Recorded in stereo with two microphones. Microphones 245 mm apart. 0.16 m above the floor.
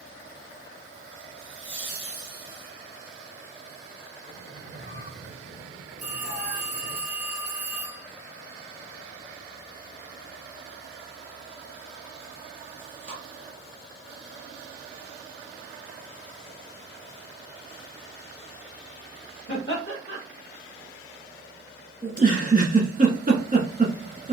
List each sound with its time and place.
1.4 s laughter: 55° right (ahead or behind), 2 m; by 2.7 s 35° right (ahead or behind), 1.9 m
4.3 s a squeak: 45° right (ahead or behind), 2 m
6.0 s a phone ringing: 75° right (ahead or behind), 2.5 m
12.8 s chewing: 50° right (ahead or behind), 2 m
19.5 s laughter: 50° left (ahead or behind), 1.8 m
22.0 s a giggle: 35° right (ahead or behind), 1.3 m